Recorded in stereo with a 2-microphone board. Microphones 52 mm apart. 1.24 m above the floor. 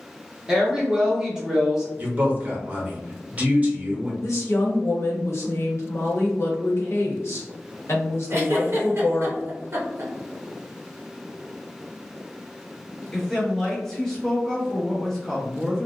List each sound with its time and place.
0.5 s a woman speaking: 15° right (ahead or behind), 0.8 m
2.0 s a man speaking: 30° right (ahead or behind), 0.8 m
4.2 s a woman speaking: 60° left (ahead or behind), 0.9 m
8.3 s a giggle: 60° right (ahead or behind), 0.6 m
13.1 s a woman speaking: 10° left (ahead or behind), 1.1 m